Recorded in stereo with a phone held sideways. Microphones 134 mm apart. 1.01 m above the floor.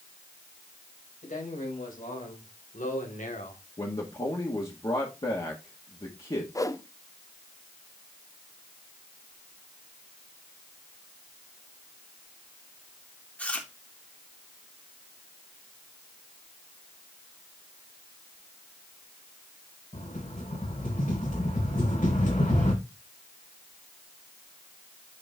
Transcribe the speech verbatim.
The dining room was long, low and narrow. When the pony was brought back, the kids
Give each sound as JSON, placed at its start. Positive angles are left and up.
{"t": 1.2, "sound": "a man speaking", "side_deg": 85, "distance_m": 4.0}
{"t": 3.8, "sound": "a man speaking", "side_deg": 40, "distance_m": 1.4}
{"t": 6.5, "sound": "a whoosh", "side_deg": 25, "distance_m": 0.6}
{"t": 13.4, "sound": "chewing", "side_deg": 10, "distance_m": 1.8}
{"t": 19.9, "sound": "a rattle", "side_deg": 85, "distance_m": 4.0}